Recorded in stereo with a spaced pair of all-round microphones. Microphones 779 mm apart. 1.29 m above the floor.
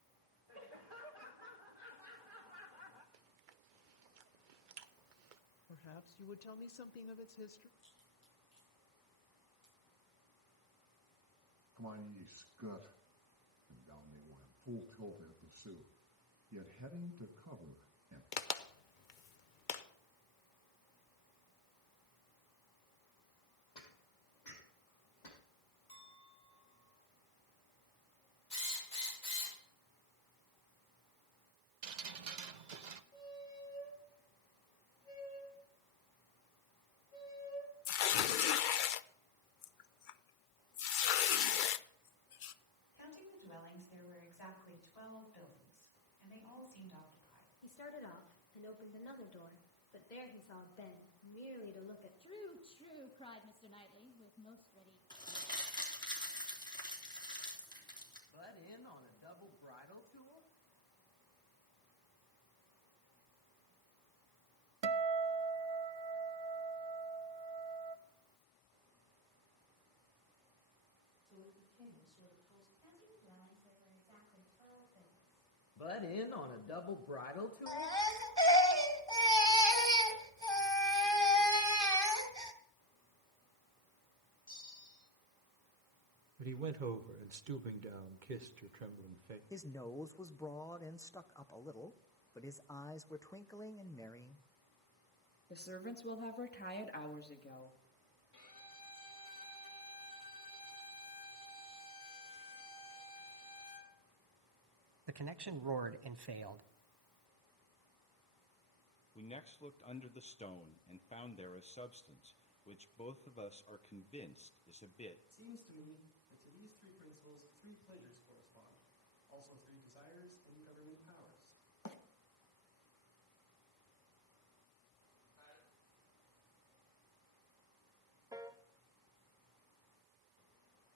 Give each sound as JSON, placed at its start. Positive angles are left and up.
{"t": 0.5, "sound": "laughter", "side_deg": -30, "distance_m": 2.0}
{"t": 3.1, "sound": "chewing", "side_deg": -80, "distance_m": 0.8}
{"t": 5.7, "sound": "a woman speaking", "side_deg": 60, "distance_m": 0.9}
{"t": 7.8, "sound": "a crack", "side_deg": 85, "distance_m": 9.0}
{"t": 11.8, "sound": "a man speaking", "side_deg": -20, "distance_m": 1.1}
{"t": 18.3, "sound": "a crack", "side_deg": 80, "distance_m": 1.0}
{"t": 23.8, "sound": "footsteps", "side_deg": 55, "distance_m": 3.5}
{"t": 25.9, "sound": "a clink", "side_deg": 80, "distance_m": 4.0}
{"t": 28.5, "sound": "a drill", "side_deg": 85, "distance_m": 6.5}
{"t": 31.8, "sound": "dripping", "side_deg": -65, "distance_m": 0.9}
{"t": 33.1, "sound": "a squeak", "side_deg": 75, "distance_m": 4.0}
{"t": 37.9, "sound": "tearing paper", "side_deg": 85, "distance_m": 0.7}
{"t": 42.9, "sound": "a woman speaking", "side_deg": 50, "distance_m": 8.0}
{"t": 47.6, "sound": "a woman speaking", "side_deg": 65, "distance_m": 1.8}
{"t": 52.2, "sound": "a woman speaking", "side_deg": 5, "distance_m": 1.5}
{"t": 55.1, "sound": "crumpling", "side_deg": 5, "distance_m": 3.5}
{"t": 58.3, "sound": "a woman speaking", "side_deg": 30, "distance_m": 2.0}
{"t": 64.8, "sound": "a guitar", "side_deg": -40, "distance_m": 0.5}
{"t": 71.2, "sound": "a woman speaking", "side_deg": 80, "distance_m": 6.0}
{"t": 72.8, "sound": "a woman speaking", "side_deg": 45, "distance_m": 8.0}
{"t": 75.8, "sound": "a woman speaking", "side_deg": 50, "distance_m": 1.1}
{"t": 77.7, "sound": "a baby crying", "side_deg": -30, "distance_m": 1.8}
{"t": 84.5, "sound": "a bell", "side_deg": 85, "distance_m": 5.5}
{"t": 86.4, "sound": "a man speaking", "side_deg": -75, "distance_m": 1.1}
{"t": 89.5, "sound": "a man speaking", "side_deg": 5, "distance_m": 0.7}
{"t": 95.5, "sound": "a woman speaking", "side_deg": 10, "distance_m": 1.7}
{"t": 98.3, "sound": "a violin", "side_deg": 45, "distance_m": 2.0}
{"t": 105.1, "sound": "a man speaking", "side_deg": -35, "distance_m": 0.7}
{"t": 109.2, "sound": "a man speaking", "side_deg": 10, "distance_m": 0.8}
{"t": 115.3, "sound": "a man speaking", "side_deg": 60, "distance_m": 6.5}
{"t": 121.8, "sound": "a bird", "side_deg": 25, "distance_m": 1.1}
{"t": 125.4, "sound": "a man speaking", "side_deg": 40, "distance_m": 6.0}
{"t": 128.3, "sound": "a piano", "side_deg": -5, "distance_m": 0.5}